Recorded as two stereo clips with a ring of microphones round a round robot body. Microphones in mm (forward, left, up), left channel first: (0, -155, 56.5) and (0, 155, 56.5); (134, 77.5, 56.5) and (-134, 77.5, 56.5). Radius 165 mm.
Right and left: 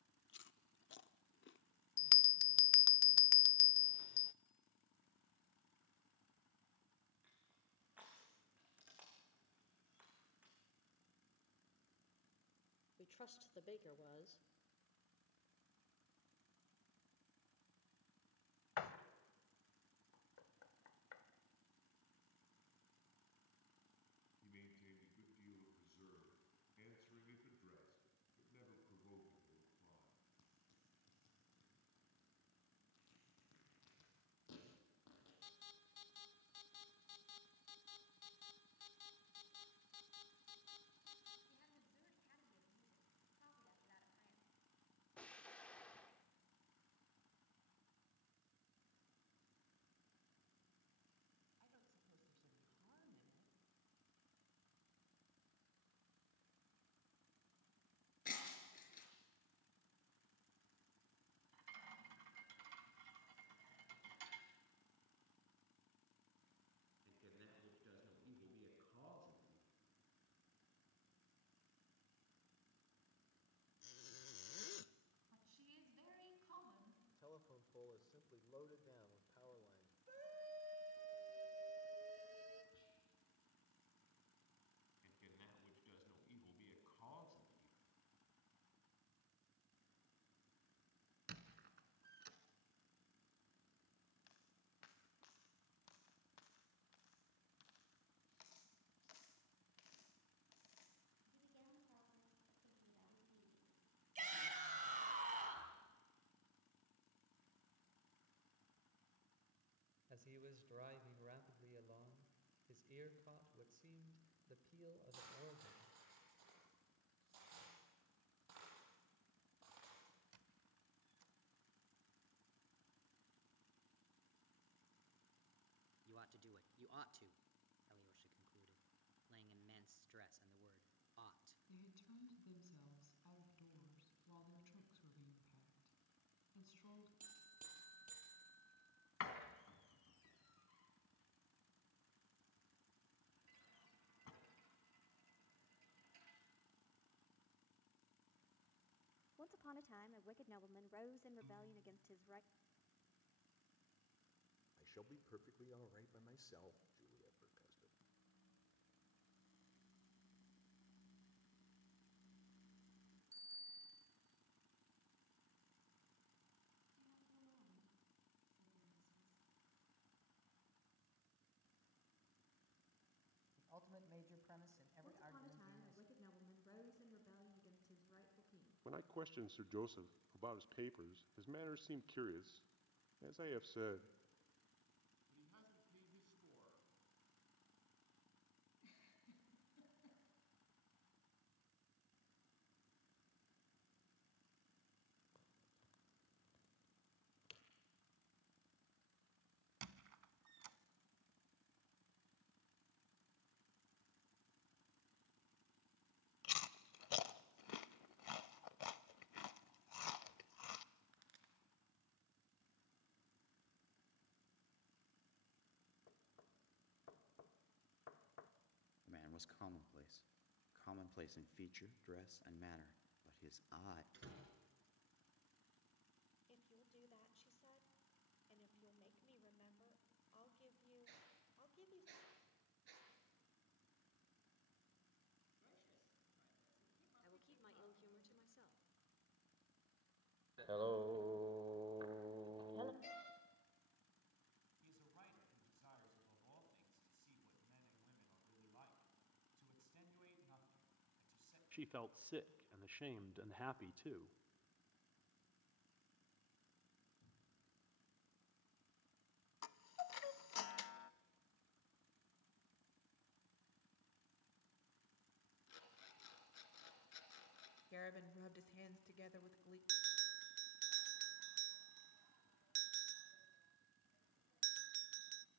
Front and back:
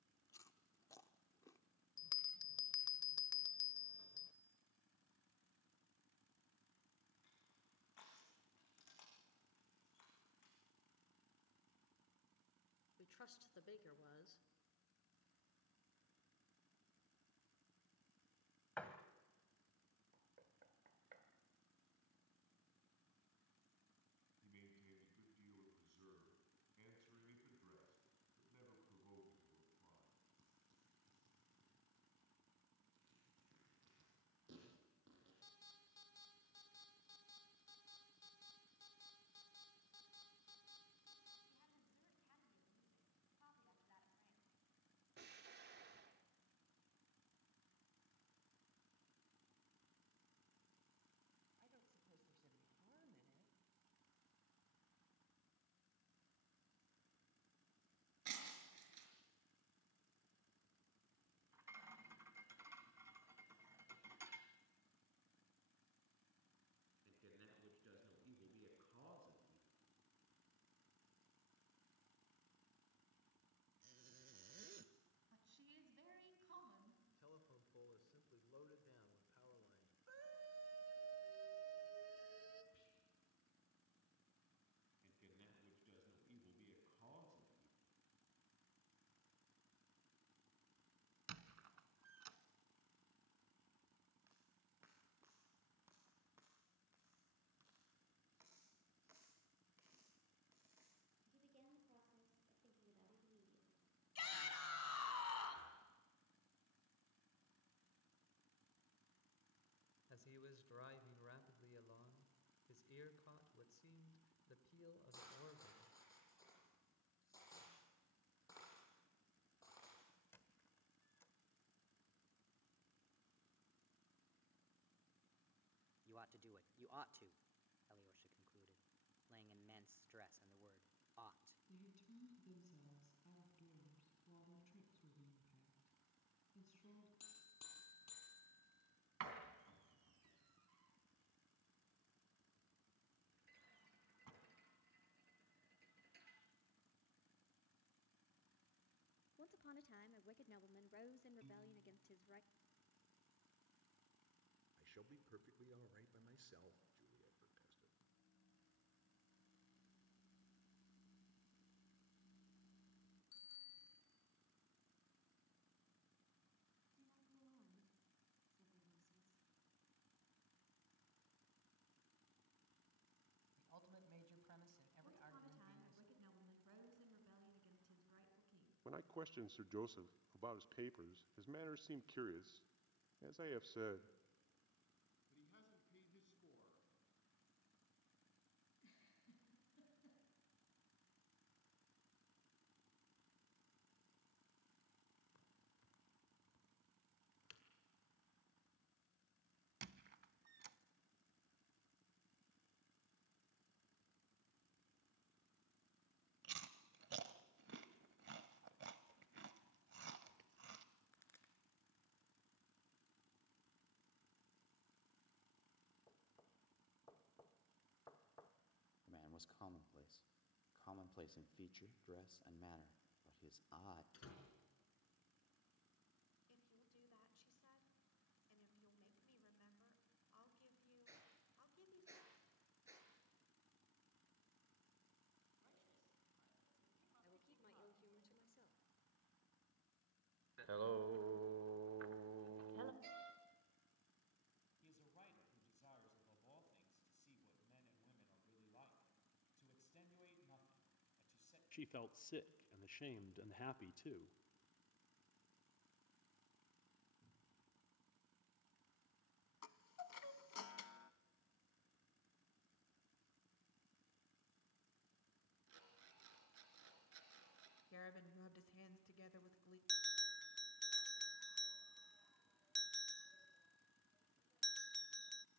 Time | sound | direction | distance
0.3 | chewing | 70° right | 0.8 m
2.0 | a bell | 80° right | 0.5 m
7.2 | crushing | 5° left | 8 m
13.0 | a woman speaking | 25° right | 1.3 m
18.8 | a door slam | 85° right | 1.6 m
20.1 | knocking | 125° right | 1.7 m
24.4 | a man speaking | 150° right | 5.5 m
30.4 | tearing paper | 125° right | 7.5 m
35.4 | an alarm | 80° right | 3.5 m
41.5 | a woman speaking | 30° right | 4.5 m
45.2 | an explosion | 175° right | 1.7 m
51.6 | a woman speaking | 125° left | 3 m
58.2 | breaking glass | 155° right | 5.5 m
61.5 | a rattle | 100° left | 2 m
67.0 | a man speaking | 140° left | 5 m
73.8 | a zipper | 115° right | 0.8 m
75.3 | a woman speaking | 135° left | 4.5 m
77.1 | a man speaking | 15° right | 2 m
80.1 | a scream | 155° left | 3.5 m
82.7 | whispering | 15° right | 7.5 m
85.0 | a man speaking | 115° right | 3.5 m
91.3 | a squeak | 150° left | 1.1 m
94.3 | a dropped coin | 95° right | 3.5 m
101.3 | a woman speaking | 115° left | 9.5 m
104.2 | a shout | 25° left | 5 m
110.1 | a man speaking | 30° left | 2 m
115.1 | cutlery clinking | 80° left | 9.5 m
120.3 | a squeak | 80° left | 1.6 m
126.1 | a man speaking | 100° left | 0.9 m
131.7 | a woman speaking | 70° right | 5 m
137.2 | a buzzer | 25° left | 6 m
139.2 | a door slam | 135° right | 3.5 m
143.3 | a rattle | 125° left | 5.5 m
149.4 | a woman speaking | 15° right | 0.8 m
151.4 | a piano | 115° left | 5 m
154.8 | a man speaking | 165° right | 1.9 m
158.0 | a microwave | 40° right | 2.5 m
163.3 | a bicycle bell | 10° left | 4.5 m
166.9 | a woman speaking | 100° left | 5 m
173.6 | a man speaking | 170° left | 2.5 m
175.0 | a woman speaking | 170° right | 5 m
178.8 | a man speaking | 135° left | 0.7 m
185.3 | a man speaking | 45° left | 4 m
188.8 | a giggle | 50° right | 5 m
195.3 | a crack | 20° right | 2.5 m
199.8 | a squeak | 125° left | 0.7 m
206.4 | chewing | 125° right | 0.7 m
211.1 | a pop | 80° left | 3 m
216.1 | knocking | 70° right | 0.9 m
219.1 | a man speaking | 60° right | 1.0 m
224.1 | a door slam | 35° left | 5 m
226.5 | a woman speaking | 20° right | 2.5 m
231.1 | a whoosh | 100° left | 8.5 m
235.6 | a man speaking | 150° right | 5 m
237.2 | a woman speaking | 50° right | 2.0 m
240.6 | singing | 165° left | 1.7 m
243.0 | a violin | 160° right | 7 m
244.8 | a man speaking | 65° left | 4 m
251.7 | a man speaking | 10° left | 0.8 m
257.2 | a cupboard door | 85° right | 4.5 m
259.6 | a chime | 45° right | 0.6 m
265.7 | an alarm clock | 130° right | 3 m
267.9 | a woman speaking | 40° right | 2.0 m
269.9 | a bell | 90° left | 0.5 m